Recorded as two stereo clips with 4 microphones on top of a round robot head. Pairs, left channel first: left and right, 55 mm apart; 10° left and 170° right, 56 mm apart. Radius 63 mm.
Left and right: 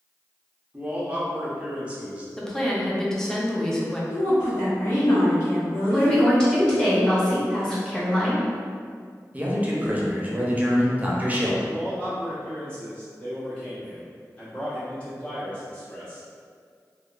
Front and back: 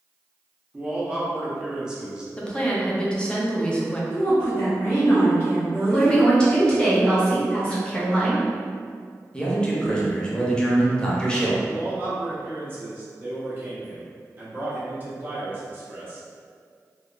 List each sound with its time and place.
0.7 s a man speaking: 115° right, 0.7 m
2.4 s a woman speaking: 30° left, 0.5 m
4.1 s a woman speaking: 65° left, 0.9 m
5.9 s a woman speaking: 50° left, 1.0 m
9.3 s a man speaking: 50° right, 0.6 m
11.7 s a man speaking: 155° left, 1.2 m